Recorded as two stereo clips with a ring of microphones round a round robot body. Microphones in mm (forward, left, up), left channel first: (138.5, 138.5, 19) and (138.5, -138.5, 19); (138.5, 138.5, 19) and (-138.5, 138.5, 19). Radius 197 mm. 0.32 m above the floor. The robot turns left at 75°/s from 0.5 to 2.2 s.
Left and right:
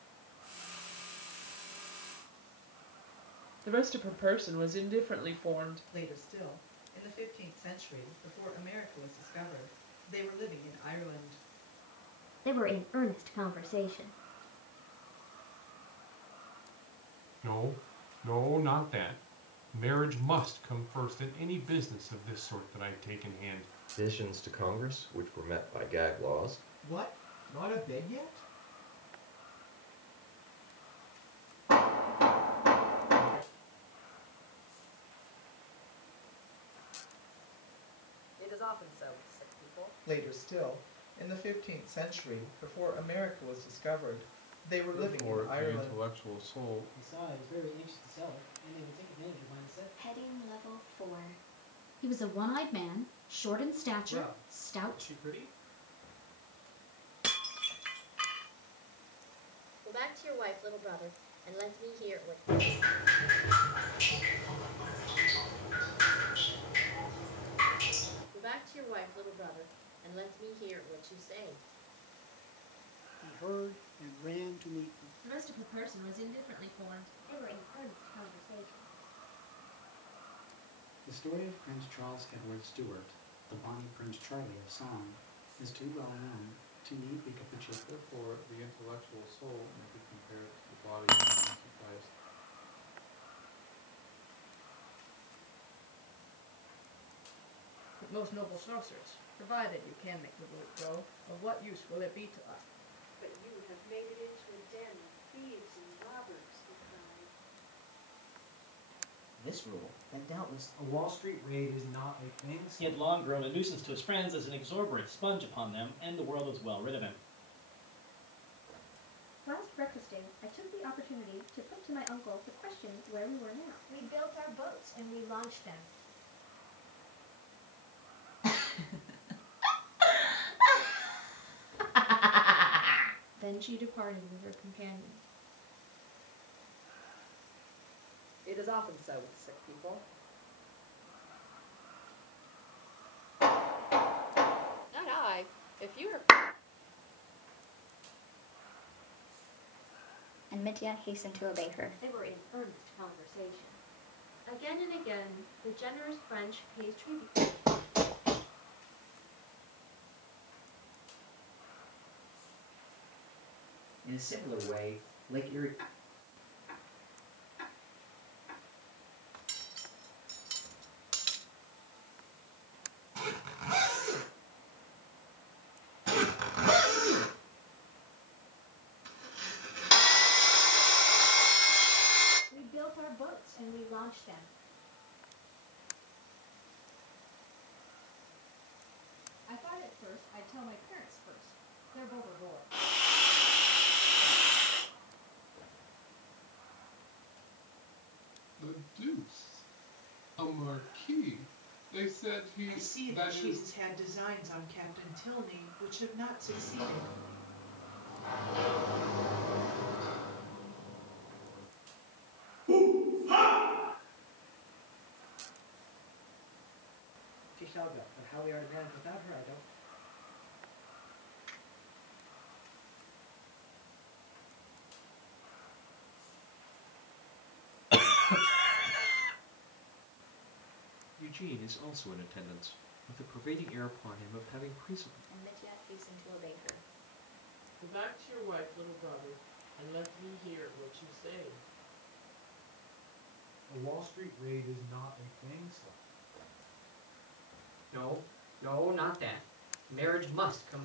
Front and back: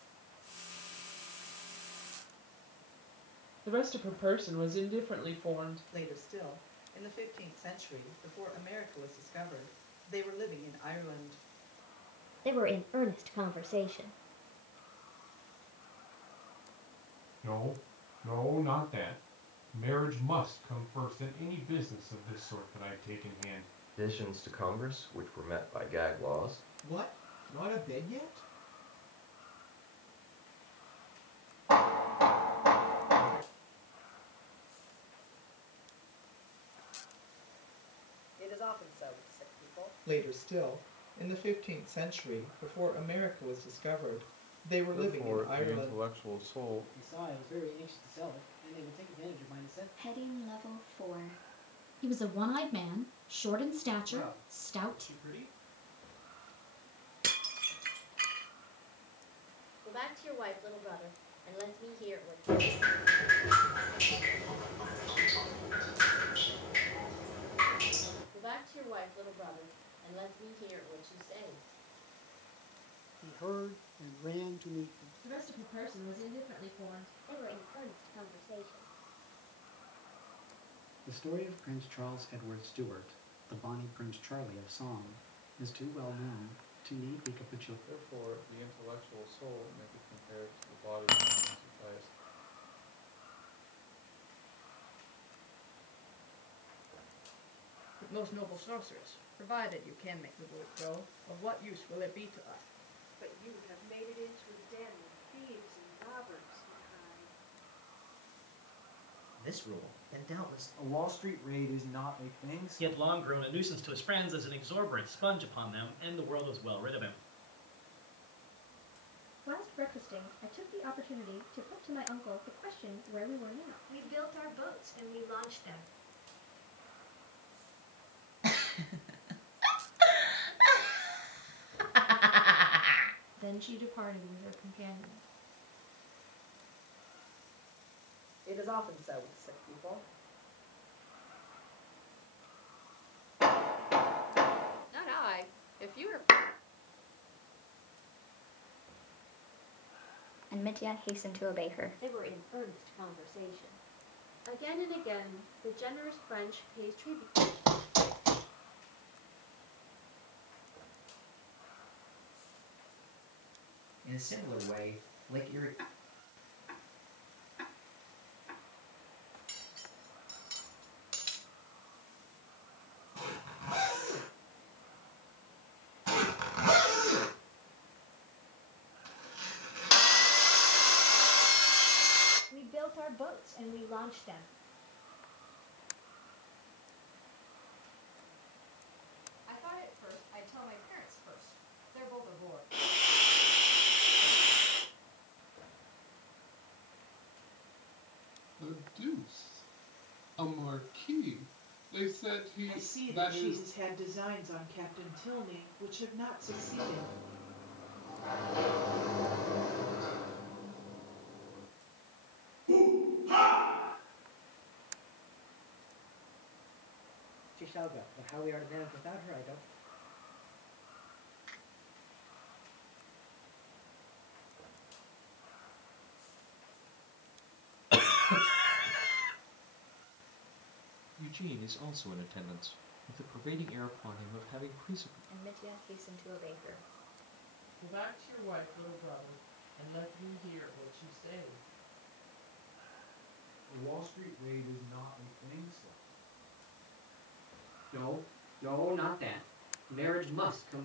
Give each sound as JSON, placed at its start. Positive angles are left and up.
{"t": 3.7, "sound": "a woman speaking", "azimuth_deg": -120, "distance_m": 1.1}
{"t": 5.9, "sound": "a woman speaking", "azimuth_deg": 80, "distance_m": 7.0}
{"t": 12.4, "sound": "a woman speaking", "azimuth_deg": 120, "distance_m": 1.3}
{"t": 17.4, "sound": "a man speaking", "azimuth_deg": -100, "distance_m": 2.5}
{"t": 24.0, "sound": "a man speaking", "azimuth_deg": -100, "distance_m": 1.4}
{"t": 26.8, "sound": "a man speaking", "azimuth_deg": 70, "distance_m": 5.0}
{"t": 31.7, "sound": "hammering", "azimuth_deg": -150, "distance_m": 4.5}
{"t": 38.4, "sound": "a woman speaking", "azimuth_deg": 60, "distance_m": 1.8}
{"t": 40.1, "sound": "a woman speaking", "azimuth_deg": 110, "distance_m": 5.0}
{"t": 44.9, "sound": "a man speaking", "azimuth_deg": 100, "distance_m": 1.9}
{"t": 47.0, "sound": "a man speaking", "azimuth_deg": 85, "distance_m": 2.5}
{"t": 50.0, "sound": "a woman speaking", "azimuth_deg": 95, "distance_m": 6.5}
{"t": 52.0, "sound": "a woman speaking", "azimuth_deg": 110, "distance_m": 4.5}
{"t": 54.1, "sound": "a man speaking", "azimuth_deg": -130, "distance_m": 4.0}
{"t": 57.2, "sound": "dishes clattering", "azimuth_deg": -175, "distance_m": 0.6}
{"t": 59.9, "sound": "a woman speaking", "azimuth_deg": -90, "distance_m": 1.6}
{"t": 62.5, "sound": "dripping", "azimuth_deg": 85, "distance_m": 6.5}
{"t": 68.3, "sound": "a woman speaking", "azimuth_deg": -115, "distance_m": 1.7}
{"t": 73.2, "sound": "a man speaking", "azimuth_deg": 65, "distance_m": 1.0}
{"t": 75.2, "sound": "a woman speaking", "azimuth_deg": -105, "distance_m": 4.0}
{"t": 77.3, "sound": "a woman speaking", "azimuth_deg": 75, "distance_m": 5.5}
{"t": 81.1, "sound": "a man speaking", "azimuth_deg": 95, "distance_m": 5.0}
{"t": 87.9, "sound": "a man speaking", "azimuth_deg": 105, "distance_m": 5.5}
{"t": 91.1, "sound": "keys jangling", "azimuth_deg": 15, "distance_m": 0.8}
{"t": 98.0, "sound": "a woman speaking", "azimuth_deg": 55, "distance_m": 3.5}
{"t": 103.2, "sound": "a woman speaking", "azimuth_deg": 95, "distance_m": 7.0}
{"t": 109.4, "sound": "a man speaking", "azimuth_deg": 160, "distance_m": 2.0}
{"t": 110.8, "sound": "a man speaking", "azimuth_deg": 80, "distance_m": 2.0}
{"t": 112.8, "sound": "a man speaking", "azimuth_deg": 160, "distance_m": 2.5}
{"t": 119.5, "sound": "a woman speaking", "azimuth_deg": 105, "distance_m": 5.0}
{"t": 123.9, "sound": "a woman speaking", "azimuth_deg": 140, "distance_m": 4.0}
{"t": 128.4, "sound": "a giggle", "azimuth_deg": 130, "distance_m": 1.7}
{"t": 133.4, "sound": "a woman speaking", "azimuth_deg": -140, "distance_m": 1.4}
{"t": 138.5, "sound": "a woman speaking", "azimuth_deg": -110, "distance_m": 1.4}
{"t": 143.4, "sound": "hammering", "azimuth_deg": 90, "distance_m": 5.5}
{"t": 144.9, "sound": "a woman speaking", "azimuth_deg": 35, "distance_m": 1.2}
{"t": 146.3, "sound": "a clap", "azimuth_deg": 5, "distance_m": 0.7}
{"t": 150.5, "sound": "a woman speaking", "azimuth_deg": 75, "distance_m": 1.4}
{"t": 152.0, "sound": "a woman speaking", "azimuth_deg": 75, "distance_m": 8.0}
{"t": 154.5, "sound": "a woman speaking", "azimuth_deg": 80, "distance_m": 4.5}
{"t": 157.3, "sound": "running footsteps", "azimuth_deg": -160, "distance_m": 0.6}
{"t": 164.0, "sound": "a man speaking", "azimuth_deg": -150, "distance_m": 3.5}
{"t": 165.8, "sound": "ticking", "azimuth_deg": 85, "distance_m": 4.5}
{"t": 169.3, "sound": "cutlery clinking", "azimuth_deg": -120, "distance_m": 0.9}
{"t": 173.2, "sound": "a zipper", "azimuth_deg": -110, "distance_m": 3.0}
{"t": 176.1, "sound": "a zipper", "azimuth_deg": -145, "distance_m": 1.5}
{"t": 179.9, "sound": "sawing", "azimuth_deg": 40, "distance_m": 1.0}
{"t": 182.5, "sound": "a woman speaking", "azimuth_deg": 90, "distance_m": 1.7}
{"t": 189.5, "sound": "a woman speaking", "azimuth_deg": 170, "distance_m": 2.5}
{"t": 192.7, "sound": "a hiss", "azimuth_deg": 65, "distance_m": 5.0}
{"t": 198.6, "sound": "a woman speaking", "azimuth_deg": 75, "distance_m": 8.0}
{"t": 202.7, "sound": "a woman speaking", "azimuth_deg": -125, "distance_m": 4.5}
{"t": 206.4, "sound": "a sliding door", "azimuth_deg": 80, "distance_m": 5.0}
{"t": 212.7, "sound": "a shout", "azimuth_deg": -150, "distance_m": 5.0}
{"t": 217.6, "sound": "a man speaking", "azimuth_deg": 65, "distance_m": 7.0}
{"t": 221.5, "sound": "a finger snap", "azimuth_deg": -140, "distance_m": 4.5}
{"t": 227.9, "sound": "a cough", "azimuth_deg": 40, "distance_m": 1.7}
{"t": 231.2, "sound": "a man speaking", "azimuth_deg": 105, "distance_m": 2.5}
{"t": 235.3, "sound": "a woman speaking", "azimuth_deg": 110, "distance_m": 5.0}
{"t": 237.8, "sound": "a woman speaking", "azimuth_deg": -155, "distance_m": 5.0}
{"t": 243.7, "sound": "a man speaking", "azimuth_deg": -135, "distance_m": 2.5}
{"t": 247.9, "sound": "a man speaking", "azimuth_deg": -130, "distance_m": 4.5}